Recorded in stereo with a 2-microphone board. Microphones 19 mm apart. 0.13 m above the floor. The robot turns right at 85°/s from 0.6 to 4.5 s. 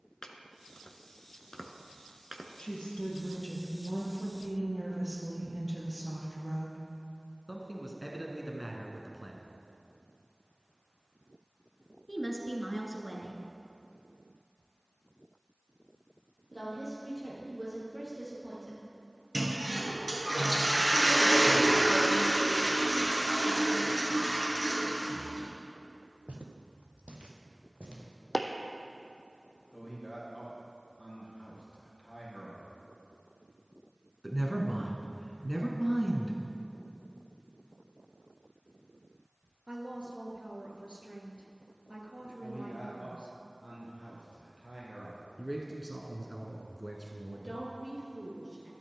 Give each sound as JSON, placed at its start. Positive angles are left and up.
{"t": 0.2, "sound": "chopping", "side_deg": 35, "distance_m": 0.9}
{"t": 2.6, "sound": "a woman speaking", "azimuth_deg": 65, "distance_m": 3.5}
{"t": 7.5, "sound": "a man speaking", "side_deg": 5, "distance_m": 1.4}
{"t": 12.1, "sound": "a woman speaking", "side_deg": 30, "distance_m": 1.4}
{"t": 16.5, "sound": "a woman speaking", "side_deg": 0, "distance_m": 3.0}
{"t": 19.3, "sound": "a toilet flushing", "side_deg": -25, "distance_m": 2.0}
{"t": 26.3, "sound": "footsteps", "side_deg": -80, "distance_m": 1.1}
{"t": 28.3, "sound": "chopping", "side_deg": 0, "distance_m": 0.9}
{"t": 29.7, "sound": "a man speaking", "side_deg": 45, "distance_m": 3.5}
{"t": 34.2, "sound": "a woman speaking", "side_deg": -10, "distance_m": 1.4}
{"t": 39.7, "sound": "a woman speaking", "side_deg": -55, "distance_m": 2.0}
{"t": 42.4, "sound": "a man speaking", "side_deg": -65, "distance_m": 2.5}
{"t": 45.4, "sound": "a man speaking", "side_deg": -5, "distance_m": 1.2}
{"t": 47.4, "sound": "a woman speaking", "side_deg": 10, "distance_m": 2.5}